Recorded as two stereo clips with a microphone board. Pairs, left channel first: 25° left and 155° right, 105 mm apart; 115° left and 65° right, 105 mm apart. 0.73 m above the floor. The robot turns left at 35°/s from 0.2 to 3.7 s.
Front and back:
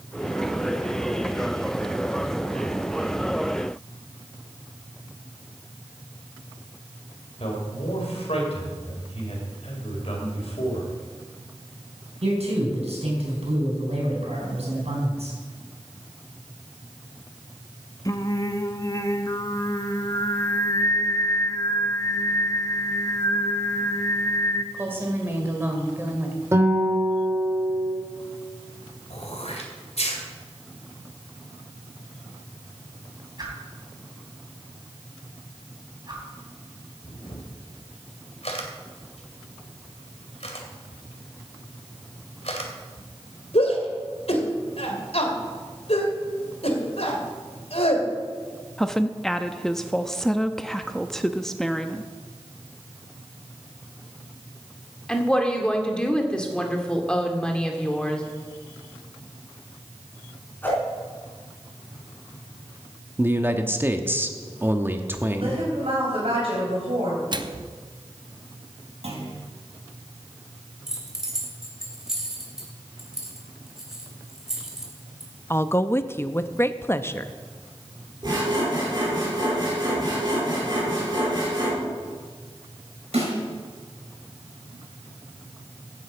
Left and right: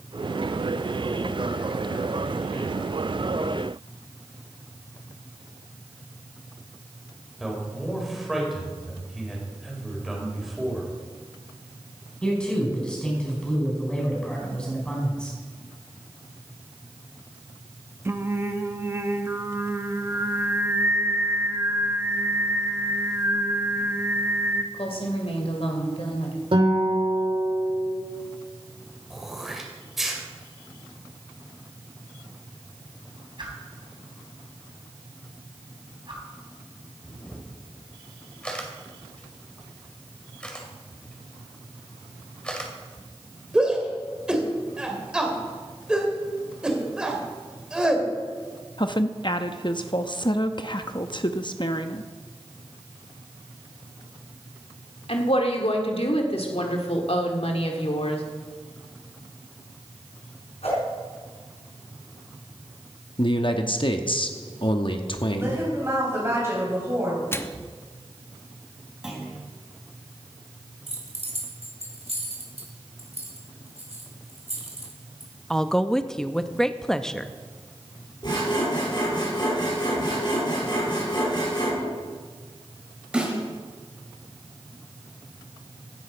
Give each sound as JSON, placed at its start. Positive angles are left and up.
{"t": 7.4, "sound": "a man speaking", "azimuth_deg": 20, "distance_m": 4.0}
{"t": 12.2, "sound": "a man speaking", "azimuth_deg": -165, "distance_m": 5.0}
{"t": 18.1, "sound": "singing", "azimuth_deg": -15, "distance_m": 0.9}
{"t": 24.7, "sound": "a woman speaking", "azimuth_deg": 135, "distance_m": 3.0}
{"t": 26.5, "sound": "a guitar", "azimuth_deg": -95, "distance_m": 3.0}
{"t": 29.1, "sound": "throat clearing", "azimuth_deg": 20, "distance_m": 2.5}
{"t": 33.4, "sound": "a whoosh", "azimuth_deg": -110, "distance_m": 3.5}
{"t": 37.0, "sound": "a camera shutter", "azimuth_deg": 30, "distance_m": 2.0}
{"t": 43.5, "sound": "a shout", "azimuth_deg": 15, "distance_m": 2.5}
{"t": 48.8, "sound": "a woman speaking", "azimuth_deg": 105, "distance_m": 0.6}
{"t": 55.1, "sound": "a woman speaking", "azimuth_deg": 105, "distance_m": 2.0}
{"t": 60.6, "sound": "a whoosh", "azimuth_deg": 95, "distance_m": 4.0}
{"t": 63.2, "sound": "a man speaking", "azimuth_deg": 135, "distance_m": 1.0}
{"t": 65.4, "sound": "a woman speaking", "azimuth_deg": -135, "distance_m": 4.0}
{"t": 67.3, "sound": "a microwave", "azimuth_deg": 175, "distance_m": 0.7}
{"t": 69.0, "sound": "a clunk", "azimuth_deg": -150, "distance_m": 5.0}
{"t": 70.9, "sound": "keys jangling", "azimuth_deg": -70, "distance_m": 3.0}
{"t": 75.5, "sound": "a woman speaking", "azimuth_deg": 35, "distance_m": 0.6}
{"t": 78.2, "sound": "sawing", "azimuth_deg": 155, "distance_m": 6.0}
{"t": 83.1, "sound": "a snare drum", "azimuth_deg": -150, "distance_m": 5.5}